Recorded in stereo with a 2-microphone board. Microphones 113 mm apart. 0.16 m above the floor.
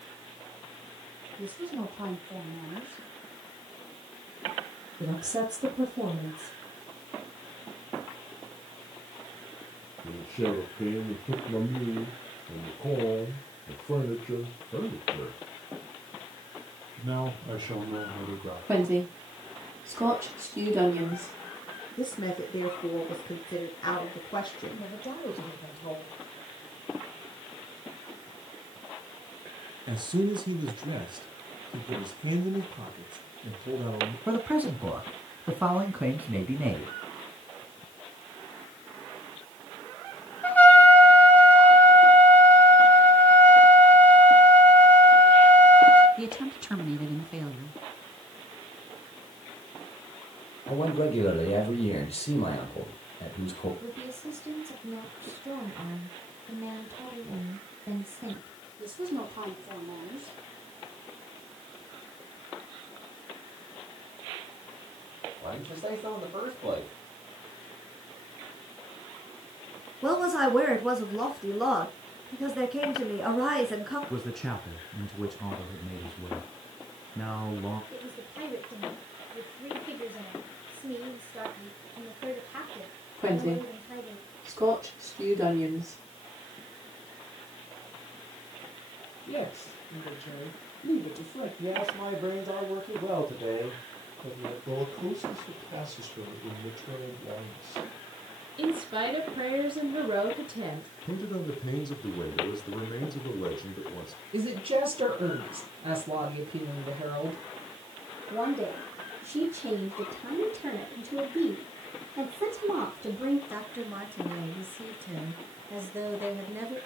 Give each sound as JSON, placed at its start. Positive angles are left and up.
{"t": 1.4, "sound": "a woman speaking", "side_deg": -15, "distance_m": 5.5}
{"t": 5.0, "sound": "a woman speaking", "side_deg": -35, "distance_m": 4.5}
{"t": 10.0, "sound": "a man speaking", "side_deg": 15, "distance_m": 3.0}
{"t": 17.0, "sound": "a man speaking", "side_deg": -40, "distance_m": 4.5}
{"t": 18.7, "sound": "a woman speaking", "side_deg": -15, "distance_m": 3.5}
{"t": 22.0, "sound": "a woman speaking", "side_deg": 40, "distance_m": 2.0}
{"t": 24.7, "sound": "a woman speaking", "side_deg": 60, "distance_m": 5.5}
{"t": 29.9, "sound": "a man speaking", "side_deg": -45, "distance_m": 2.5}
{"t": 34.3, "sound": "a man speaking", "side_deg": -15, "distance_m": 1.5}
{"t": 40.4, "sound": "a trumpet", "side_deg": 15, "distance_m": 1.9}
{"t": 46.2, "sound": "a woman speaking", "side_deg": -10, "distance_m": 1.4}
{"t": 50.7, "sound": "a man speaking", "side_deg": 65, "distance_m": 4.5}
{"t": 53.8, "sound": "a woman speaking", "side_deg": -20, "distance_m": 3.5}
{"t": 58.8, "sound": "a woman speaking", "side_deg": -45, "distance_m": 6.5}
{"t": 65.4, "sound": "a man speaking", "side_deg": -50, "distance_m": 6.5}
{"t": 70.0, "sound": "a woman speaking", "side_deg": -5, "distance_m": 1.8}
{"t": 74.1, "sound": "a man speaking", "side_deg": 5, "distance_m": 1.5}
{"t": 77.9, "sound": "a woman speaking", "side_deg": -15, "distance_m": 5.0}
{"t": 83.2, "sound": "a woman speaking", "side_deg": -30, "distance_m": 6.5}
{"t": 89.3, "sound": "a woman speaking", "side_deg": 70, "distance_m": 4.0}
{"t": 91.6, "sound": "a man speaking", "side_deg": -35, "distance_m": 4.5}
{"t": 94.7, "sound": "a man speaking", "side_deg": -35, "distance_m": 3.5}
{"t": 98.6, "sound": "a woman speaking", "side_deg": -45, "distance_m": 2.0}
{"t": 101.0, "sound": "a man speaking", "side_deg": 40, "distance_m": 2.0}
{"t": 104.3, "sound": "a woman speaking", "side_deg": -55, "distance_m": 3.5}
{"t": 108.3, "sound": "a woman speaking", "side_deg": -20, "distance_m": 6.0}
{"t": 113.5, "sound": "a woman speaking", "side_deg": -20, "distance_m": 2.5}